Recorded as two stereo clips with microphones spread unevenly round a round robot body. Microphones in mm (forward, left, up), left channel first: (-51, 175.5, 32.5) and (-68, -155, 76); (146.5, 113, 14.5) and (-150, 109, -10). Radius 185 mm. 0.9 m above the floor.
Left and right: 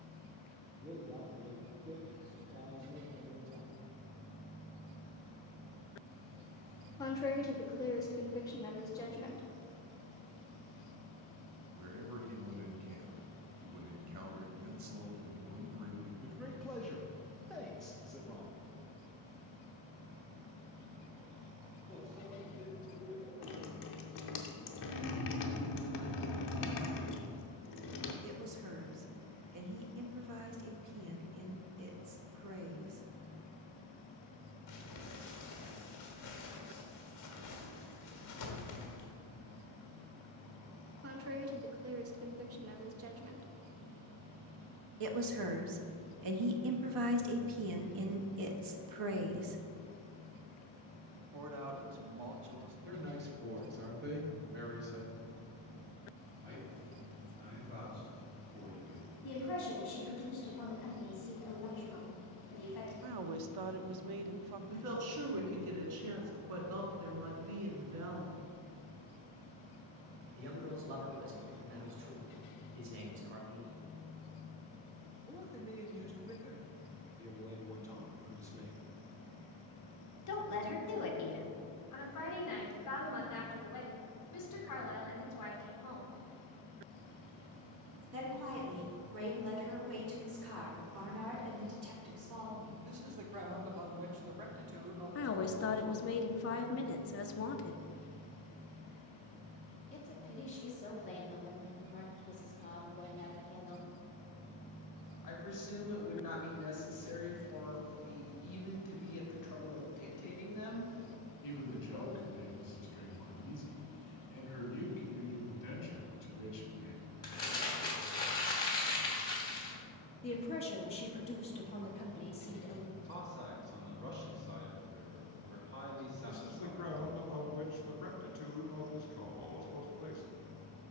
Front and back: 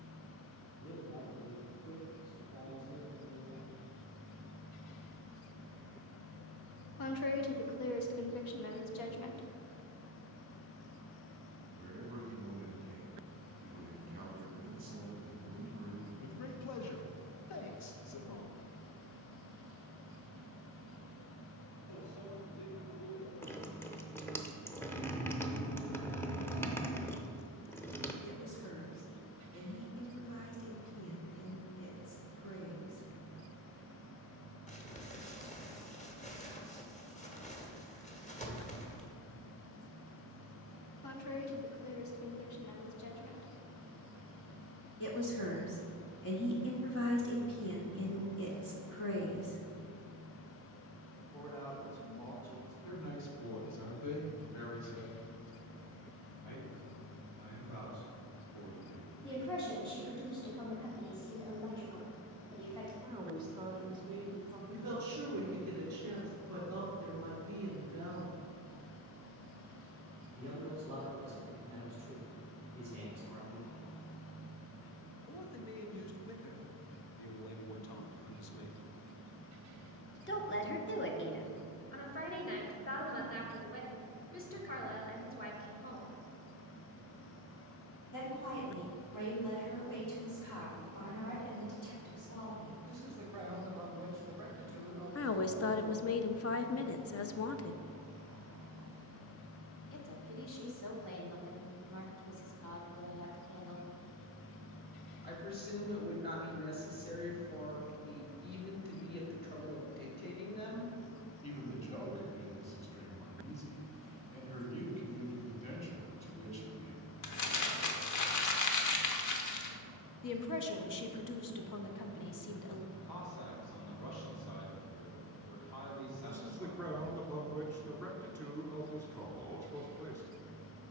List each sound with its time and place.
0.8 s a man speaking: 25° right, 1.7 m
7.0 s a woman speaking: 10° left, 1.0 m
11.7 s a man speaking: 125° right, 1.4 m
16.2 s a man speaking: 5° left, 0.6 m
21.9 s a microwave: 5° right, 1.5 m
23.4 s dripping: 75° left, 0.7 m
28.2 s a woman speaking: 55° right, 1.1 m
34.7 s crumpling: 65° left, 1.3 m
41.0 s a woman speaking: 40° right, 0.7 m
45.0 s a woman speaking: 60° right, 0.8 m
51.1 s a man speaking: 85° right, 1.0 m
52.9 s a man speaking: 30° right, 1.2 m
56.4 s a man speaking: 25° right, 1.8 m
59.2 s a woman speaking: 80° left, 1.7 m
63.0 s a woman speaking: 105° right, 0.7 m
64.7 s a woman speaking: 125° right, 1.8 m
70.3 s a man speaking: 105° right, 2.5 m
75.3 s a man speaking: 10° right, 0.9 m
80.3 s a woman speaking: 55° left, 1.3 m
81.9 s a woman speaking: 45° left, 2.5 m
88.1 s a woman speaking: 40° right, 2.5 m
92.8 s a man speaking: 100° right, 1.5 m
95.2 s a woman speaking: 45° left, 0.7 m
99.9 s a woman speaking: 20° left, 1.7 m
105.2 s a woman speaking: 60° left, 2.5 m
111.4 s a man speaking: 70° left, 2.5 m
117.2 s crumpling: 5° left, 0.9 m
120.2 s a woman speaking: 15° left, 1.0 m
122.9 s a man speaking: 30° right, 1.7 m
126.2 s a man speaking: 85° left, 2.0 m